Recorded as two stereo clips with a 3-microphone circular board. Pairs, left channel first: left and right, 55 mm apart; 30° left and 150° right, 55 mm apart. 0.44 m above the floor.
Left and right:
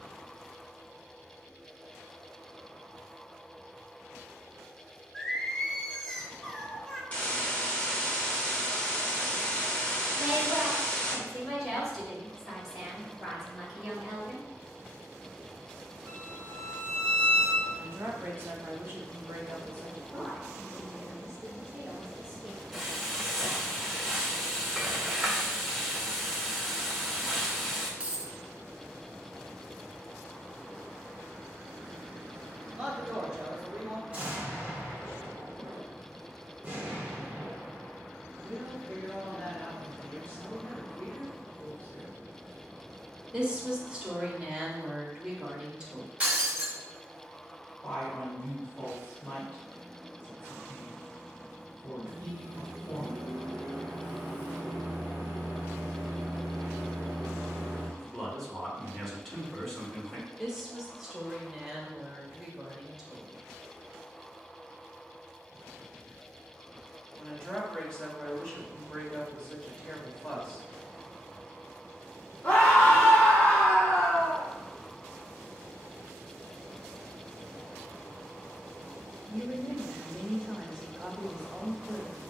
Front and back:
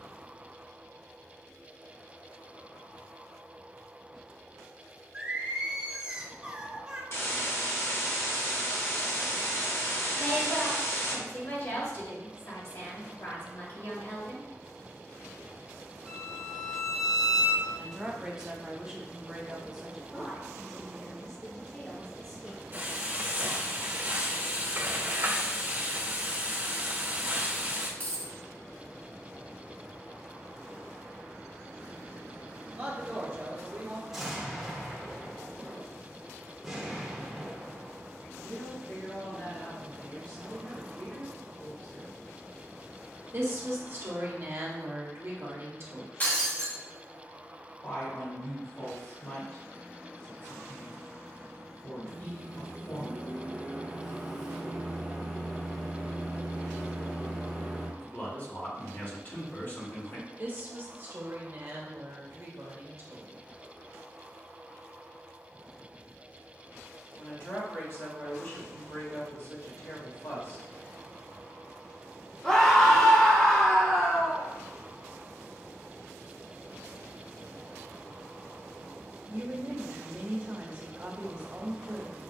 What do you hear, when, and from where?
5.1 s singing: 155° left, 1.6 m
7.1 s a hiss: 25° left, 0.9 m
10.2 s a woman speaking: straight ahead, 2 m
16.1 s a violin: 65° right, 1.6 m
17.7 s a woman speaking: 75° right, 1.0 m
20.1 s a woman speaking: 30° right, 0.9 m
22.7 s frying: 165° right, 1.5 m
28.0 s a dropped coin: 25° right, 0.8 m
32.8 s a man speaking: 140° right, 0.8 m
34.1 s an explosion: 80° right, 1.3 m
38.4 s a woman speaking: 55° left, 1.6 m
43.3 s a woman speaking: 160° right, 1.1 m
46.2 s breaking glass: 25° right, 1.9 m
47.8 s a woman speaking: 45° left, 1.7 m
52.1 s a microwave: 95° right, 1.1 m
58.0 s a man speaking: 5° left, 1.5 m
60.4 s a woman speaking: 175° right, 1.3 m
67.1 s a woman speaking: 20° left, 1.9 m
72.4 s a scream: 75° left, 1.0 m
79.3 s a woman speaking: 170° right, 1.5 m